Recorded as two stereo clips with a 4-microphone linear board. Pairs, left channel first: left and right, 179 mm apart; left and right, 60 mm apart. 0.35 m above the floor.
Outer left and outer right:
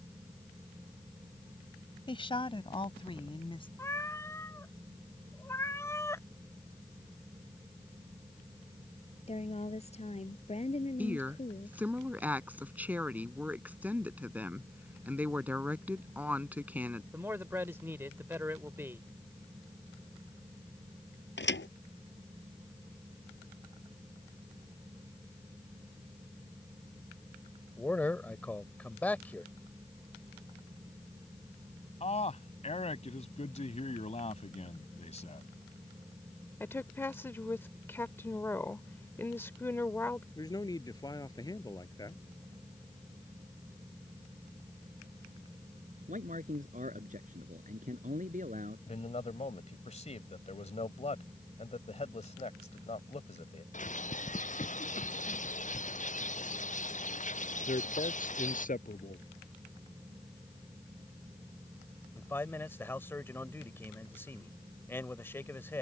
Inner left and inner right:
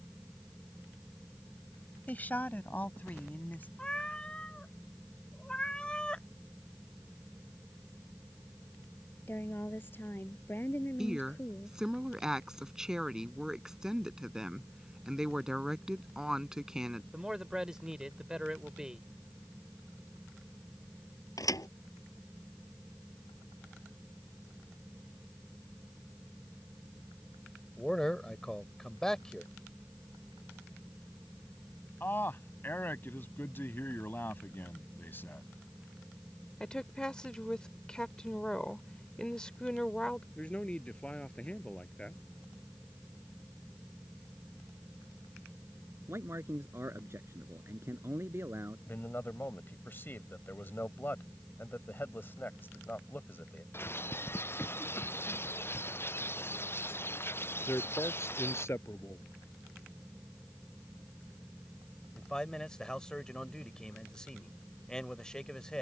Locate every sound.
2.1 s a woman speaking: 30° left (ahead or behind)
3.8 s a cat meowing: 15° left (ahead or behind)
9.3 s a woman speaking: 35° left (ahead or behind)
11.0 s a woman speaking: 10° right (ahead or behind)
17.1 s a man speaking: 15° right (ahead or behind)
21.4 s a thud: 85° left
27.8 s a man speaking: 10° left (ahead or behind)
32.0 s a man speaking: 40° left (ahead or behind)
36.6 s a woman speaking: 15° left (ahead or behind)
40.4 s a man speaking: 20° left (ahead or behind)
46.1 s a man speaking: 45° right (ahead or behind)
48.9 s a man speaking: 40° left (ahead or behind)
53.7 s a bird: 45° left (ahead or behind)
57.7 s a man speaking: 50° left (ahead or behind)
62.2 s a man speaking: 15° left (ahead or behind)